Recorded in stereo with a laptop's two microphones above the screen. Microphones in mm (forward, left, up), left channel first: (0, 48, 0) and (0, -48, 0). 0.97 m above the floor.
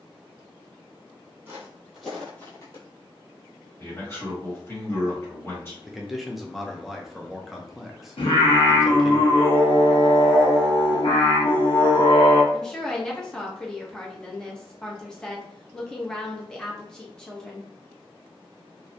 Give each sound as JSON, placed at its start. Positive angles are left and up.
{"t": 1.5, "sound": "footsteps", "side_deg": -20, "distance_m": 1.6}
{"t": 3.8, "sound": "a man speaking", "side_deg": 25, "distance_m": 1.4}
{"t": 5.8, "sound": "a man speaking", "side_deg": 0, "distance_m": 0.6}
{"t": 8.2, "sound": "singing", "side_deg": 75, "distance_m": 0.9}
{"t": 12.5, "sound": "a woman speaking", "side_deg": 5, "distance_m": 1.0}